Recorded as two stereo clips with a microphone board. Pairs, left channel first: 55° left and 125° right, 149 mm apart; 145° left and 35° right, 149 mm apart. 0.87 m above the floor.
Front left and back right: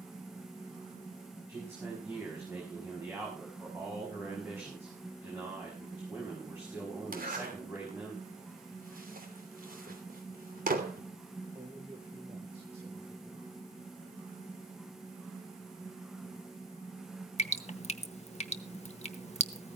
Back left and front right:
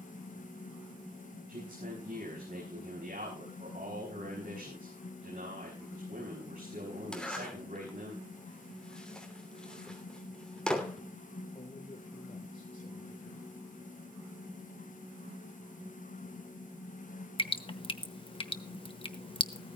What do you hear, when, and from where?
1.5 s a man speaking: 50° right, 6 m
7.1 s a zipper: 130° right, 3 m
11.5 s a man speaking: 170° right, 3 m
17.4 s dripping: 95° left, 1.0 m